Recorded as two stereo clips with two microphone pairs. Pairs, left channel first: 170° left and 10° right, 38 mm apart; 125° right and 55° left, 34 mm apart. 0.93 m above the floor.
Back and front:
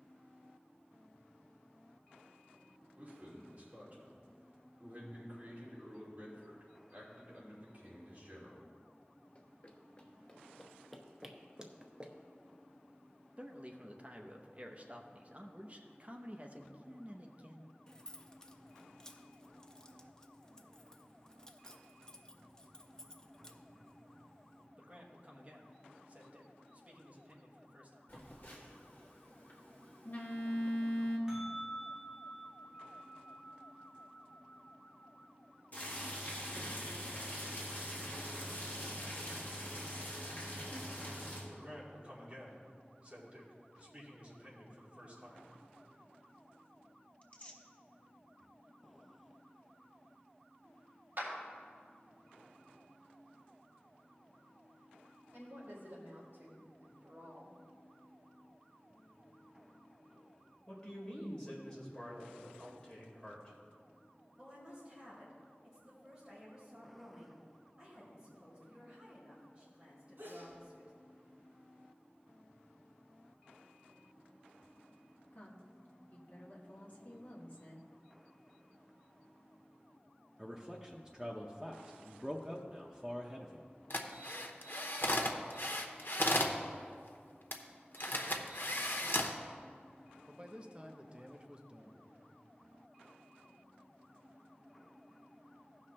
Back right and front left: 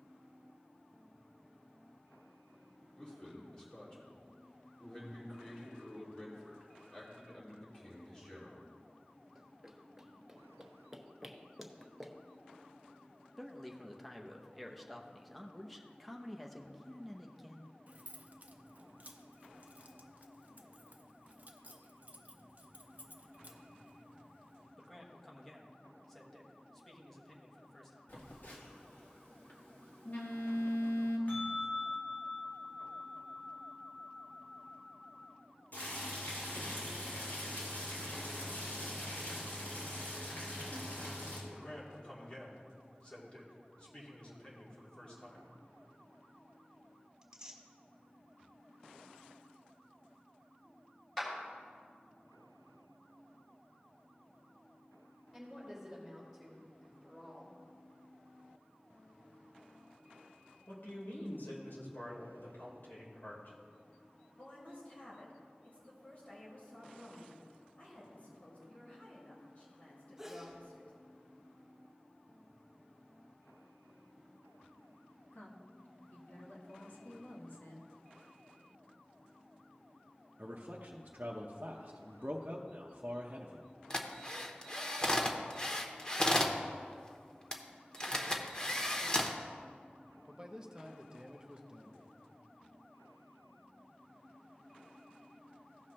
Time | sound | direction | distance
3.0 | a man speaking | 60° right | 2.5 m
9.3 | running footsteps | 130° left | 1.2 m
13.4 | a man speaking | 40° right | 0.8 m
17.9 | keys jangling | 95° left | 0.6 m
24.8 | a man speaking | 50° right | 1.2 m
28.1 | a phone buzzing | 150° right | 1.5 m
31.3 | a bell | 85° right | 1.5 m
35.7 | boiling | 140° right | 3.5 m
41.5 | a man speaking | 65° right | 2.5 m
47.2 | tearing paper | 125° left | 1.5 m
51.2 | a clap | 45° right | 4 m
55.3 | a woman speaking | 40° right | 3.5 m
60.7 | a man speaking | 120° right | 3 m
64.4 | a woman speaking | 75° right | 4 m
70.2 | a sneeze | 25° right | 4 m
75.3 | a woman speaking | 140° right | 1.7 m
80.4 | a man speaking | 70° left | 0.6 m
83.9 | a drill | 175° left | 0.8 m
90.3 | a man speaking | 5° left | 0.7 m